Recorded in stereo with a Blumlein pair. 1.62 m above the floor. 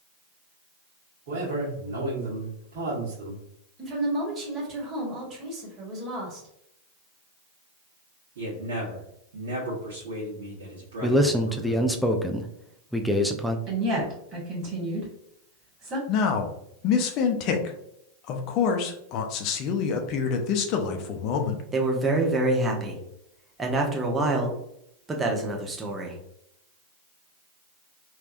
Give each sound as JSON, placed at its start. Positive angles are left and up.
{"t": 1.3, "sound": "a man speaking", "azimuth_deg": -55, "distance_m": 1.7}
{"t": 3.8, "sound": "a woman speaking", "azimuth_deg": -25, "distance_m": 1.6}
{"t": 8.3, "sound": "a man speaking", "azimuth_deg": -60, "distance_m": 1.7}
{"t": 11.0, "sound": "a man speaking", "azimuth_deg": 0, "distance_m": 0.5}
{"t": 13.7, "sound": "a woman speaking", "azimuth_deg": -35, "distance_m": 1.8}
{"t": 16.1, "sound": "a man speaking", "azimuth_deg": 40, "distance_m": 0.6}
{"t": 21.7, "sound": "a man speaking", "azimuth_deg": -15, "distance_m": 0.9}